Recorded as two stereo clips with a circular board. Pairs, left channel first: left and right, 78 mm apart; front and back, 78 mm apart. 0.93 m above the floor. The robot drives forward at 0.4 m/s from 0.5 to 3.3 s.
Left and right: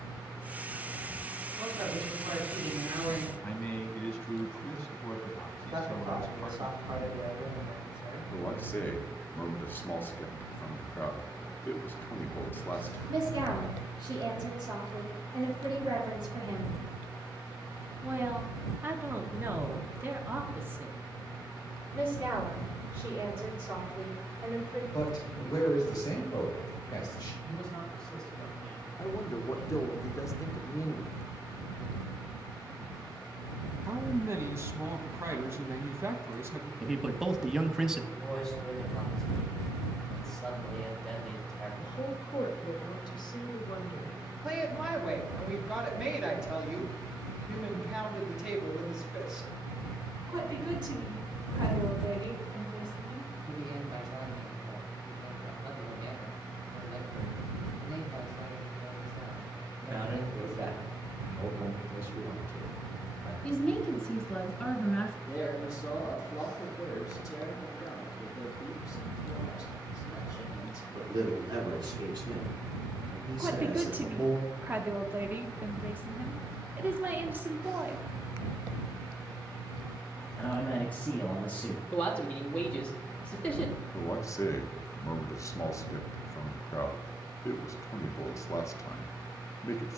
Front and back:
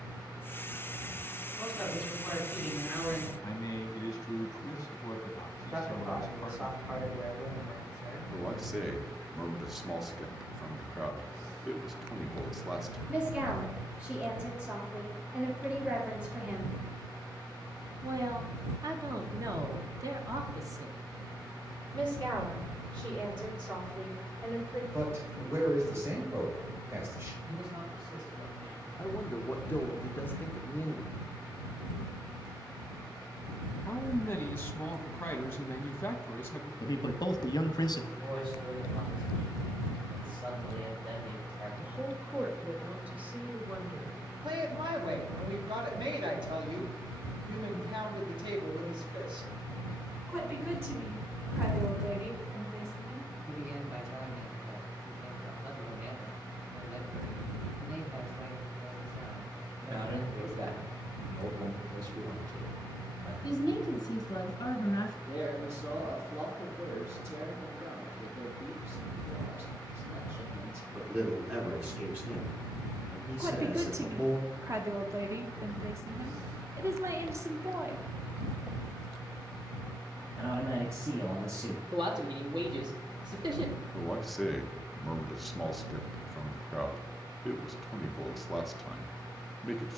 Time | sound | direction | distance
1.6 | a man speaking | 90° right | 2 m
3.4 | a man speaking | 40° left | 1.0 m
5.7 | a man speaking | 110° right | 1.6 m
8.3 | a man speaking | 95° left | 0.7 m
13.1 | a woman speaking | 110° right | 2.5 m
18.0 | a woman speaking | 150° right | 0.7 m
21.9 | a woman speaking | 155° right | 3 m
24.9 | a man speaking | 125° left | 1.3 m
27.4 | a man speaking | 170° left | 2.5 m
29.0 | a man speaking | 55° left | 0.6 m
33.9 | a man speaking | 50° right | 0.7 m
36.8 | a man speaking | 5° right | 0.6 m
38.1 | a man speaking | 175° left | 3 m
41.8 | a woman speaking | 110° left | 0.9 m
44.4 | a woman speaking | 175° right | 1.5 m
50.3 | a woman speaking | 120° right | 3 m
53.5 | a man speaking | 120° right | 3.5 m
59.8 | a man speaking | 150° right | 1.6 m
63.4 | a woman speaking | 25° left | 1.1 m
65.3 | a man speaking | 125° left | 1.8 m
70.9 | a man speaking | 115° right | 3 m
73.4 | a woman speaking | 150° right | 0.6 m
80.4 | a man speaking | 145° left | 1.0 m
81.9 | a man speaking | 160° left | 1.6 m
83.9 | a man speaking | 90° left | 0.6 m